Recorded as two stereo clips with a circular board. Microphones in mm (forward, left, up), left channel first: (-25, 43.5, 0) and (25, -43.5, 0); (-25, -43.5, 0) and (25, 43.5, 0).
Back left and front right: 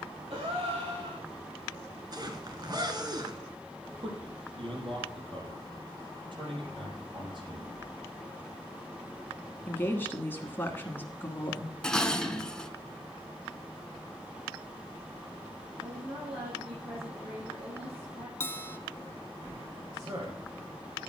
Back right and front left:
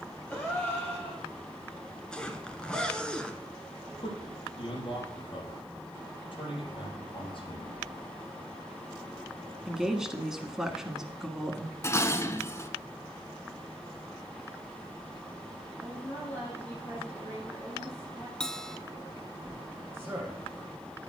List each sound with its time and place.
0.3 s a gasp: 45° right, 3.5 m
2.1 s a zipper: 40° right, 1.5 m
4.0 s a man speaking: 90° right, 5.5 m
9.7 s a woman speaking: 135° left, 1.3 m
11.8 s dishes clattering: 160° right, 0.9 m
15.8 s a woman speaking: 45° right, 5.5 m
18.4 s a bell: 160° left, 0.9 m
19.9 s a man speaking: 10° right, 8.5 m